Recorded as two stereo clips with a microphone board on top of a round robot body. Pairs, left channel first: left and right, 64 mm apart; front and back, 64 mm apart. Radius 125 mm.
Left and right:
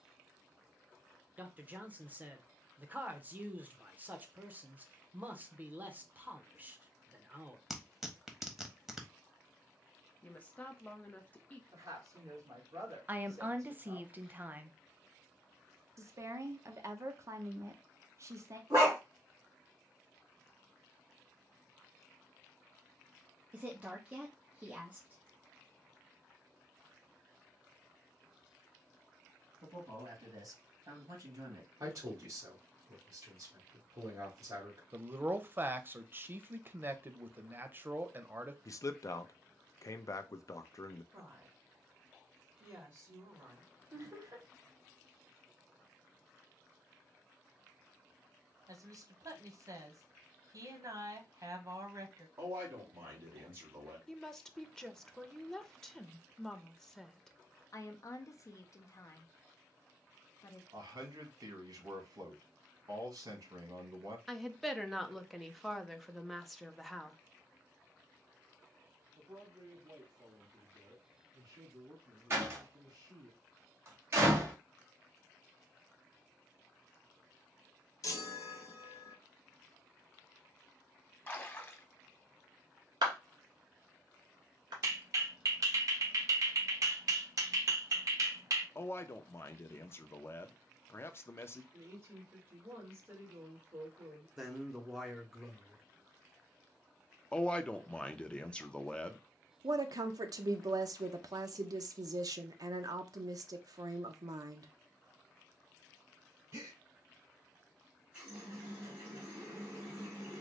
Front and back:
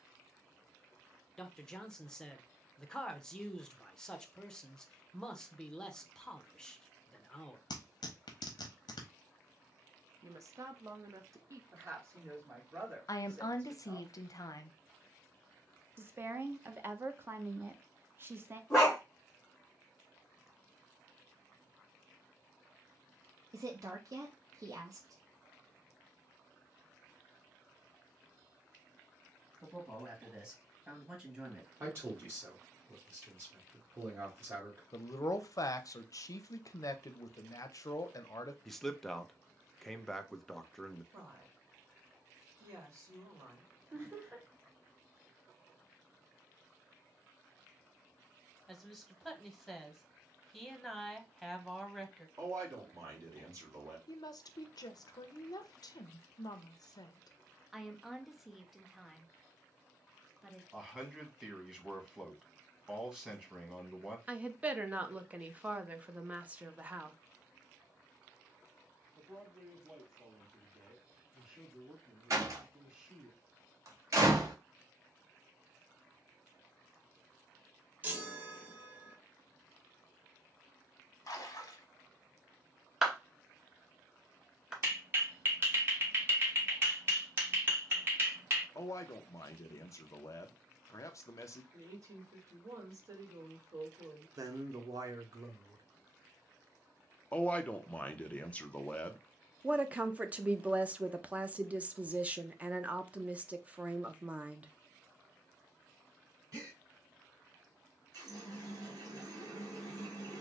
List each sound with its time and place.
1.4 s a man speaking: 70° right, 0.9 m
7.7 s tearing paper: 5° right, 0.7 m
10.2 s a woman speaking: 155° left, 0.6 m
11.7 s a woman speaking: 130° right, 1.8 m
13.1 s a woman speaking: 30° right, 0.7 m
16.0 s a woman speaking: 130° right, 0.8 m
18.7 s a dog barking: 80° right, 0.7 m
23.5 s a woman speaking: 155° right, 0.7 m
29.6 s a man speaking: 105° right, 2.5 m
31.8 s a man speaking: 130° right, 1.6 m
34.9 s a man speaking: 30° right, 0.6 m
38.6 s a man speaking: 85° left, 0.6 m
41.1 s a woman speaking: 140° right, 1.9 m
43.9 s laughter: 135° right, 1.9 m
48.7 s a woman speaking: 90° right, 1.3 m
52.4 s a man speaking: 145° right, 2 m
54.1 s a woman speaking: 5° left, 0.6 m
57.7 s a woman speaking: 95° left, 0.8 m
60.7 s a man speaking: 100° right, 1.6 m
64.3 s a woman speaking: 175° left, 0.7 m
69.2 s a man speaking: 115° right, 2.5 m
72.3 s a door slam: 140° right, 1.2 m
78.0 s a chime: 115° left, 0.8 m
81.3 s a splash: 30° left, 1.2 m
83.0 s a clap: 100° right, 1.7 m
84.8 s a clap: 125° right, 1.4 m
88.8 s a man speaking: 35° left, 0.5 m
91.7 s a woman speaking: 145° right, 1.5 m
94.4 s a man speaking: 175° right, 1.0 m
97.3 s a man speaking: 40° left, 0.7 m
99.6 s a woman speaking: 110° right, 0.6 m
106.5 s a gasp: 145° right, 2.5 m
108.1 s a running tap: 160° right, 1.4 m